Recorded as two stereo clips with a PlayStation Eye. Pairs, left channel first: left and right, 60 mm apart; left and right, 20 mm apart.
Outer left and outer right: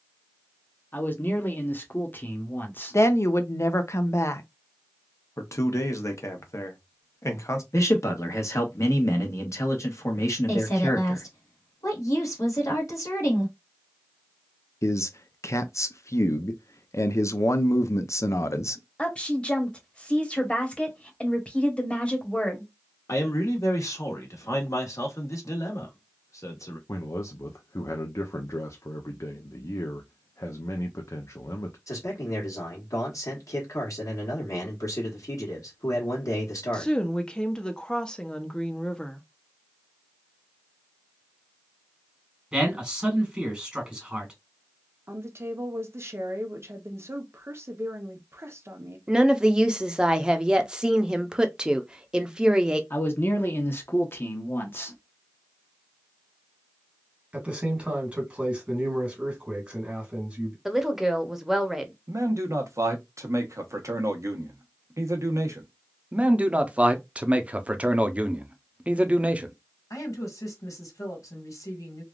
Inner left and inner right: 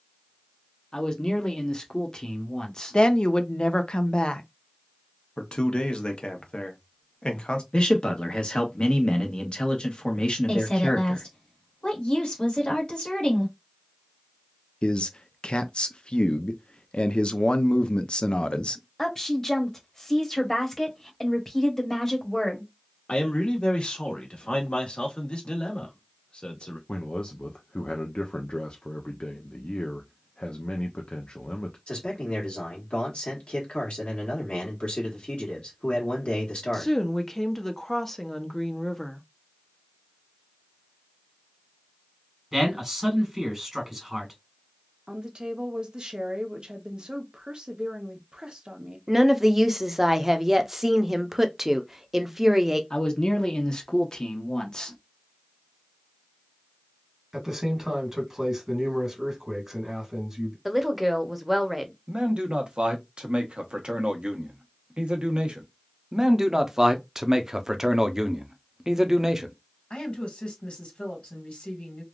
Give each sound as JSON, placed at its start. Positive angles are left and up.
{"t": 0.9, "sound": "a man speaking", "side_deg": 40, "distance_m": 0.8}
{"t": 2.9, "sound": "a woman speaking", "side_deg": 55, "distance_m": 0.5}
{"t": 5.4, "sound": "a man speaking", "side_deg": 65, "distance_m": 0.9}
{"t": 7.7, "sound": "a man speaking", "side_deg": 65, "distance_m": 1.1}
{"t": 10.5, "sound": "a woman speaking", "side_deg": 70, "distance_m": 1.4}
{"t": 14.8, "sound": "a man speaking", "side_deg": 65, "distance_m": 0.5}
{"t": 19.0, "sound": "a woman speaking", "side_deg": 20, "distance_m": 1.0}
{"t": 23.1, "sound": "a man speaking", "side_deg": 70, "distance_m": 1.3}
{"t": 26.9, "sound": "a man speaking", "side_deg": 70, "distance_m": 0.5}
{"t": 31.9, "sound": "a man speaking", "side_deg": 80, "distance_m": 1.3}
{"t": 36.7, "sound": "a woman speaking", "side_deg": 15, "distance_m": 0.6}
{"t": 42.5, "sound": "a man speaking", "side_deg": -20, "distance_m": 1.6}
{"t": 45.1, "sound": "a woman speaking", "side_deg": -50, "distance_m": 0.8}
{"t": 49.1, "sound": "a woman speaking", "side_deg": -15, "distance_m": 0.6}
{"t": 52.9, "sound": "a man speaking", "side_deg": 40, "distance_m": 0.9}
{"t": 57.3, "sound": "a man speaking", "side_deg": -20, "distance_m": 1.7}
{"t": 60.6, "sound": "a woman speaking", "side_deg": -5, "distance_m": 0.7}
{"t": 62.1, "sound": "a man speaking", "side_deg": -65, "distance_m": 1.0}
{"t": 66.1, "sound": "a man speaking", "side_deg": -25, "distance_m": 0.6}
{"t": 69.9, "sound": "a woman speaking", "side_deg": 85, "distance_m": 1.7}